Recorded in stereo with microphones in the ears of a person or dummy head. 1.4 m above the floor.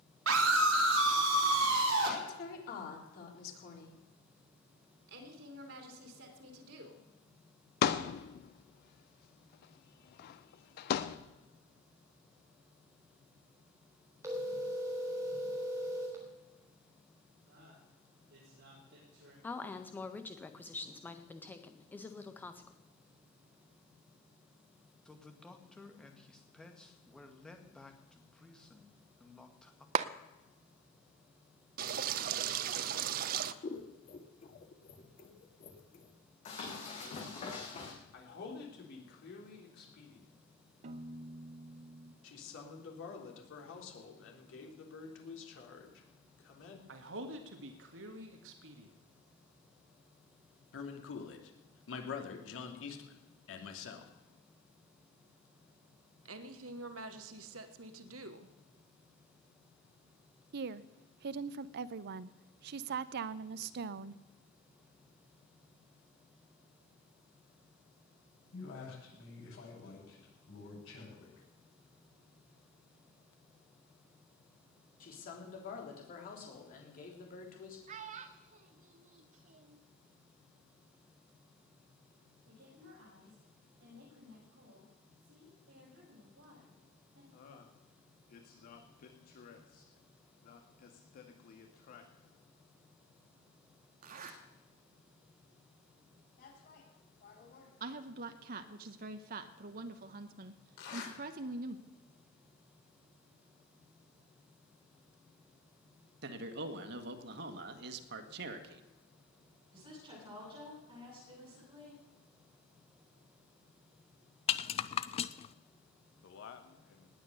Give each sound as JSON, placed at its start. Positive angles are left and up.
{"t": 0.3, "sound": "a scream", "side_deg": -85, "distance_m": 2.5}
{"t": 2.2, "sound": "a woman speaking", "side_deg": 55, "distance_m": 4.0}
{"t": 5.1, "sound": "a woman speaking", "side_deg": -75, "distance_m": 2.5}
{"t": 7.8, "sound": "a thud", "side_deg": 55, "distance_m": 1.1}
{"t": 14.2, "sound": "a phone ringing", "side_deg": -15, "distance_m": 3.5}
{"t": 17.5, "sound": "a man speaking", "side_deg": -60, "distance_m": 5.0}
{"t": 19.4, "sound": "a woman speaking", "side_deg": 15, "distance_m": 1.5}
{"t": 25.1, "sound": "a man speaking", "side_deg": 5, "distance_m": 2.0}
{"t": 29.9, "sound": "a clap", "side_deg": -40, "distance_m": 0.5}
{"t": 31.8, "sound": "dripping", "side_deg": -55, "distance_m": 0.8}
{"t": 33.6, "sound": "scissors", "side_deg": 45, "distance_m": 2.0}
{"t": 36.5, "sound": "running footsteps", "side_deg": 45, "distance_m": 5.5}
{"t": 38.1, "sound": "a man speaking", "side_deg": 70, "distance_m": 4.0}
{"t": 40.8, "sound": "a piano", "side_deg": -40, "distance_m": 0.7}
{"t": 42.2, "sound": "a man speaking", "side_deg": 80, "distance_m": 3.5}
{"t": 46.9, "sound": "a man speaking", "side_deg": -80, "distance_m": 1.6}
{"t": 50.7, "sound": "a man speaking", "side_deg": 80, "distance_m": 2.5}
{"t": 56.2, "sound": "a woman speaking", "side_deg": -80, "distance_m": 1.2}
{"t": 60.5, "sound": "a woman speaking", "side_deg": -55, "distance_m": 0.5}
{"t": 68.5, "sound": "a man speaking", "side_deg": 85, "distance_m": 9.5}
{"t": 75.0, "sound": "a man speaking", "side_deg": 55, "distance_m": 3.5}
{"t": 77.9, "sound": "a child speaking", "side_deg": -45, "distance_m": 1.7}
{"t": 82.5, "sound": "a woman speaking", "side_deg": -65, "distance_m": 8.0}
{"t": 87.3, "sound": "a man speaking", "side_deg": 60, "distance_m": 1.9}
{"t": 94.0, "sound": "a zipper", "side_deg": -50, "distance_m": 1.9}
{"t": 96.4, "sound": "a woman speaking", "side_deg": 55, "distance_m": 8.0}
{"t": 97.8, "sound": "a woman speaking", "side_deg": -55, "distance_m": 0.8}
{"t": 100.8, "sound": "a zipper", "side_deg": 70, "distance_m": 5.0}
{"t": 106.2, "sound": "a man speaking", "side_deg": -65, "distance_m": 1.7}
{"t": 109.7, "sound": "a woman speaking", "side_deg": -25, "distance_m": 10.0}
{"t": 114.5, "sound": "a rattle", "side_deg": 35, "distance_m": 0.5}
{"t": 116.2, "sound": "a man speaking", "side_deg": 75, "distance_m": 1.8}